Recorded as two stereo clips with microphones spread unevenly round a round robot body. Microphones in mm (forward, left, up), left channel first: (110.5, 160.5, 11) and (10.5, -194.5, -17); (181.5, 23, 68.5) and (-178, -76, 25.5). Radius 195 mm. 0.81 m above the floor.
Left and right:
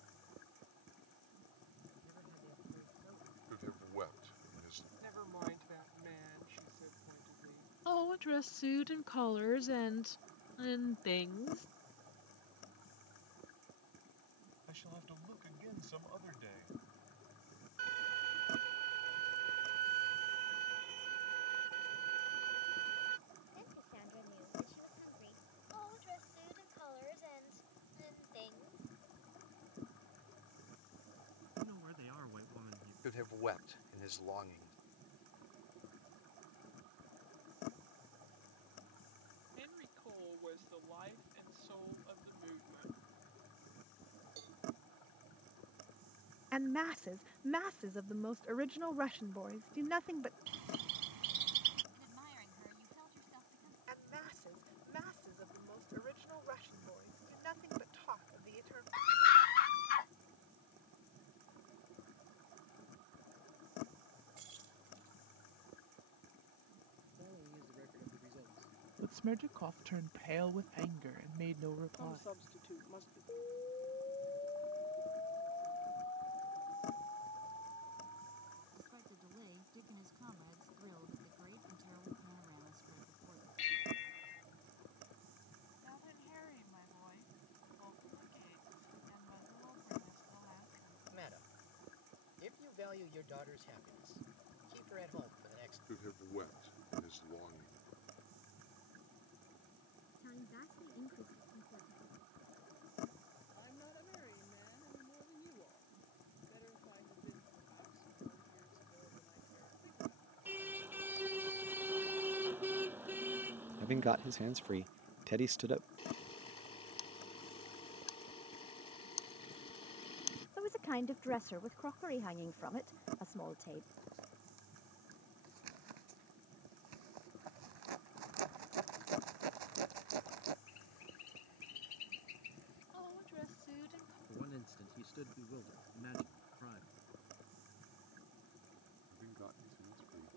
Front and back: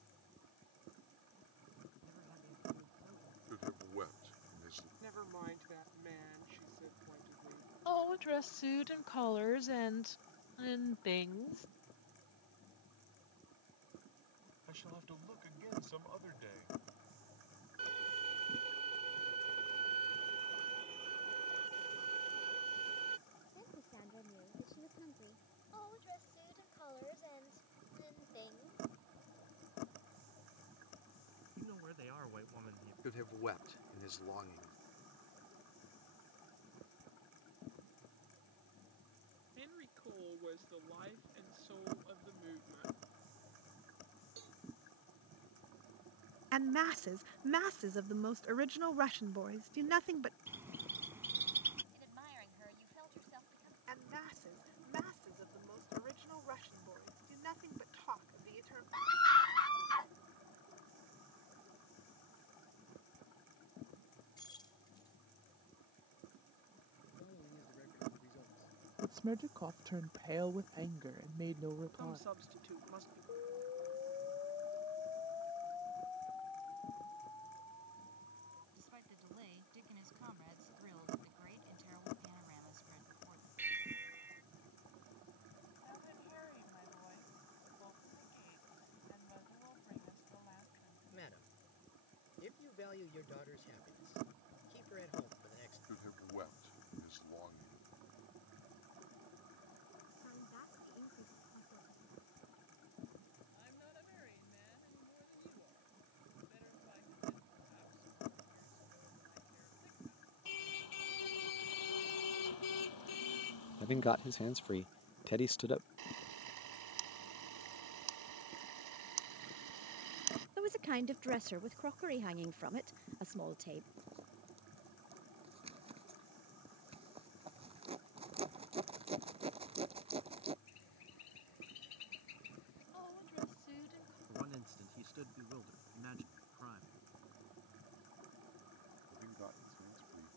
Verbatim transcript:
Never had the to have wept. His... Never mind that man, she said pointedly. Oh, a dress suit and colors and and things. I shall have to look again some other day. Then Cassandra knew that she was hungry. Oh, dress suit and colors and and things. You know where they are, white woman. He could have wept in his longing. Henry Cole was the life and soul of the movement. And masses, masses of the most original Russian boys do nothing but... In admiring her, you felt yourself become... And masses, masses of the most original Russian boys do nothing but talk of the eternal... Following is the record of the results. But Smerdyakov turned pale with anger and made no reply. Some substitute must be... Despite the delay, Dick and his comrades thrilled at the great and terrible panorama spread before them. Now then, Harry, my boy, open the gate, and mother will bring us the lambkin. Madam, if you value your daughter's happiness, keep her at home for the next... Could have wept in his longing. Having vastly increased its importance. I'm not a marrying man any more than you are. Better if I had been, perhaps, a hundred years ago than I care to think about. Having got his hands free, Teddy stood up. There was a kind of dresser with crockery hanging from it, a small table. Oh, a dress suit and... For one instant he stood bewildered, imagining, crying. Having got his hands free,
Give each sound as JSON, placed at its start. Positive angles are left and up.
{"t": 2.0, "sound": "a man speaking", "azimuth_deg": -120}
{"t": 3.5, "sound": "a man speaking", "azimuth_deg": -110}
{"t": 5.0, "sound": "a woman speaking", "azimuth_deg": -140}
{"t": 7.8, "sound": "a woman speaking", "azimuth_deg": 25}
{"t": 14.7, "sound": "a man speaking", "azimuth_deg": -140}
{"t": 17.8, "sound": "a violin", "azimuth_deg": -90}
{"t": 23.6, "sound": "a woman speaking", "azimuth_deg": 95}
{"t": 25.7, "sound": "a woman speaking", "azimuth_deg": 95}
{"t": 31.6, "sound": "a man speaking", "azimuth_deg": -155}
{"t": 33.0, "sound": "a man speaking", "azimuth_deg": 70}
{"t": 39.6, "sound": "a woman speaking", "azimuth_deg": -115}
{"t": 44.4, "sound": "a cowbell", "azimuth_deg": -120}
{"t": 46.5, "sound": "a woman speaking", "azimuth_deg": 170}
{"t": 50.5, "sound": "a bird", "azimuth_deg": -75}
{"t": 51.9, "sound": "a woman speaking", "azimuth_deg": -155}
{"t": 53.9, "sound": "a woman speaking", "azimuth_deg": -130}
{"t": 58.9, "sound": "a scream", "azimuth_deg": 95}
{"t": 64.4, "sound": "keys jangling", "azimuth_deg": -65}
{"t": 67.1, "sound": "a man speaking", "azimuth_deg": -45}
{"t": 69.0, "sound": "a woman speaking", "azimuth_deg": -90}
{"t": 72.0, "sound": "a woman speaking", "azimuth_deg": 150}
{"t": 73.3, "sound": "an explosion", "azimuth_deg": 5}
{"t": 78.8, "sound": "a woman speaking", "azimuth_deg": 175}
{"t": 83.6, "sound": "a bell", "azimuth_deg": 110}
{"t": 85.8, "sound": "a woman speaking", "azimuth_deg": 35}
{"t": 91.1, "sound": "a man speaking", "azimuth_deg": 80}
{"t": 95.9, "sound": "a man speaking", "azimuth_deg": 15}
{"t": 100.2, "sound": "a woman speaking", "azimuth_deg": 10}
{"t": 103.5, "sound": "a woman speaking", "azimuth_deg": -5}
{"t": 110.5, "sound": "a car horn", "azimuth_deg": -20}
{"t": 113.8, "sound": "a man speaking", "azimuth_deg": -60}
{"t": 116.0, "sound": "a camera shutter", "azimuth_deg": 150}
{"t": 120.6, "sound": "a woman speaking", "azimuth_deg": 160}
{"t": 124.0, "sound": "a zipper", "azimuth_deg": -90}
{"t": 130.7, "sound": "a bird", "azimuth_deg": 50}
{"t": 132.9, "sound": "a woman speaking", "azimuth_deg": 50}
{"t": 134.3, "sound": "a man speaking", "azimuth_deg": 140}
{"t": 139.1, "sound": "a man speaking", "azimuth_deg": -150}